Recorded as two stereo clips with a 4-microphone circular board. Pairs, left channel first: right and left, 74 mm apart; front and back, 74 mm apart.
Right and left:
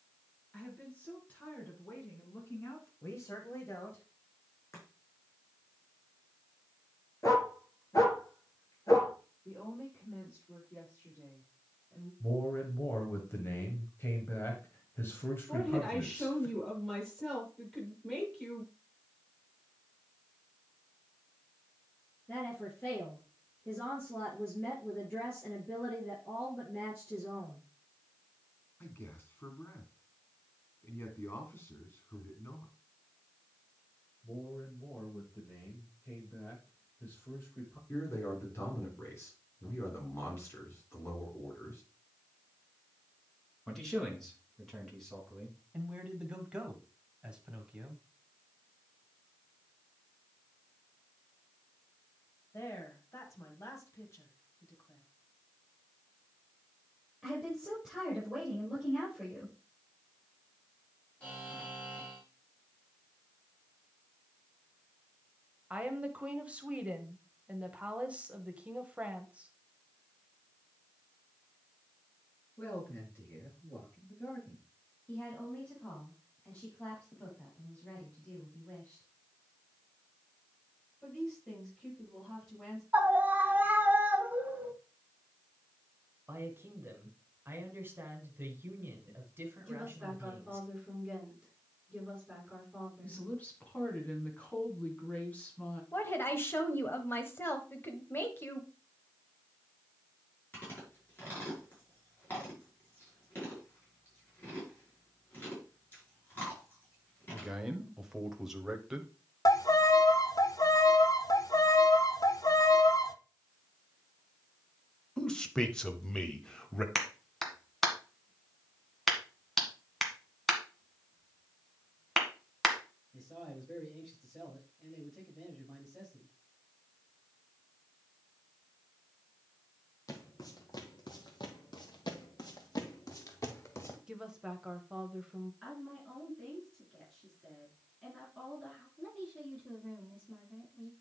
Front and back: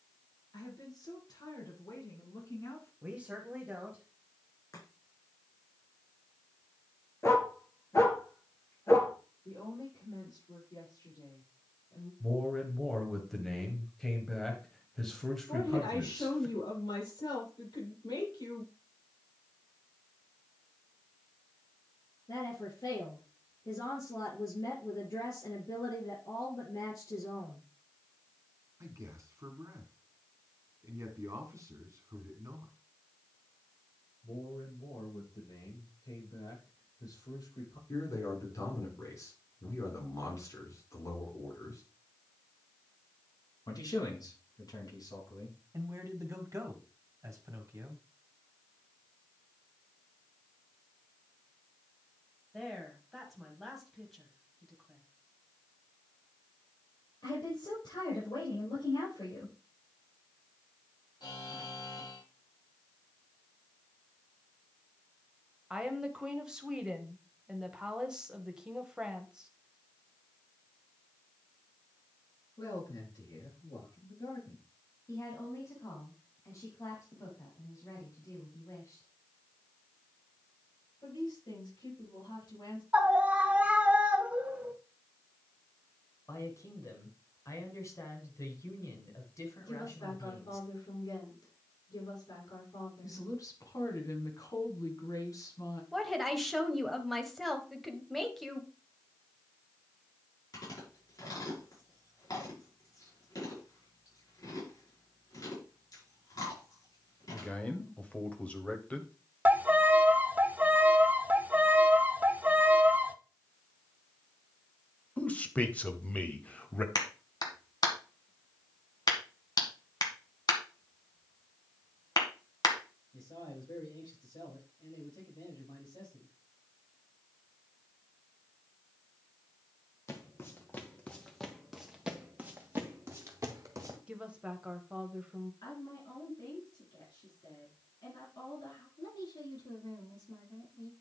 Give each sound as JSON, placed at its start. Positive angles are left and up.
{"t": 0.5, "sound": "a woman speaking", "azimuth_deg": -20, "distance_m": 3.5}
{"t": 3.0, "sound": "a man speaking", "azimuth_deg": -120, "distance_m": 1.2}
{"t": 4.7, "sound": "chopping", "azimuth_deg": -40, "distance_m": 5.0}
{"t": 7.2, "sound": "a dog barking", "azimuth_deg": -50, "distance_m": 2.0}
{"t": 9.4, "sound": "a woman speaking", "azimuth_deg": -30, "distance_m": 5.0}
{"t": 12.2, "sound": "a man speaking", "azimuth_deg": -80, "distance_m": 1.6}
{"t": 15.5, "sound": "a woman speaking", "azimuth_deg": -10, "distance_m": 6.0}
{"t": 22.3, "sound": "a woman speaking", "azimuth_deg": -20, "distance_m": 5.5}
{"t": 28.8, "sound": "a man speaking", "azimuth_deg": -145, "distance_m": 2.5}
{"t": 34.2, "sound": "a man speaking", "azimuth_deg": -25, "distance_m": 6.5}
{"t": 37.9, "sound": "a man speaking", "azimuth_deg": -40, "distance_m": 4.0}
{"t": 43.7, "sound": "a man speaking", "azimuth_deg": -5, "distance_m": 2.5}
{"t": 45.7, "sound": "a man speaking", "azimuth_deg": 160, "distance_m": 1.7}
{"t": 52.5, "sound": "a woman speaking", "azimuth_deg": -90, "distance_m": 1.8}
{"t": 57.2, "sound": "a woman speaking", "azimuth_deg": -5, "distance_m": 5.0}
{"t": 61.2, "sound": "a buzzer", "azimuth_deg": -15, "distance_m": 4.5}
{"t": 65.7, "sound": "a woman speaking", "azimuth_deg": 120, "distance_m": 1.1}
{"t": 72.6, "sound": "a man speaking", "azimuth_deg": -25, "distance_m": 4.5}
{"t": 75.1, "sound": "a woman speaking", "azimuth_deg": -25, "distance_m": 2.0}
{"t": 81.0, "sound": "a woman speaking", "azimuth_deg": -10, "distance_m": 7.0}
{"t": 82.9, "sound": "a scream", "azimuth_deg": 125, "distance_m": 1.4}
{"t": 86.3, "sound": "a man speaking", "azimuth_deg": 35, "distance_m": 2.0}
{"t": 89.7, "sound": "a woman speaking", "azimuth_deg": -5, "distance_m": 4.5}
{"t": 93.0, "sound": "a woman speaking", "azimuth_deg": -25, "distance_m": 2.5}
{"t": 95.9, "sound": "a woman speaking", "azimuth_deg": -90, "distance_m": 1.2}
{"t": 100.5, "sound": "chewing", "azimuth_deg": -30, "distance_m": 5.0}
{"t": 107.3, "sound": "a man speaking", "azimuth_deg": 20, "distance_m": 1.1}
{"t": 109.5, "sound": "a violin", "azimuth_deg": -115, "distance_m": 0.5}
{"t": 115.2, "sound": "a man speaking", "azimuth_deg": -30, "distance_m": 1.0}
{"t": 117.0, "sound": "a clap", "azimuth_deg": -5, "distance_m": 1.7}
{"t": 123.1, "sound": "a man speaking", "azimuth_deg": -10, "distance_m": 6.5}
{"t": 130.1, "sound": "footsteps", "azimuth_deg": -50, "distance_m": 1.9}
{"t": 134.1, "sound": "a woman speaking", "azimuth_deg": 145, "distance_m": 1.0}
{"t": 135.6, "sound": "a woman speaking", "azimuth_deg": -5, "distance_m": 3.5}
{"t": 139.0, "sound": "a woman speaking", "azimuth_deg": -20, "distance_m": 7.0}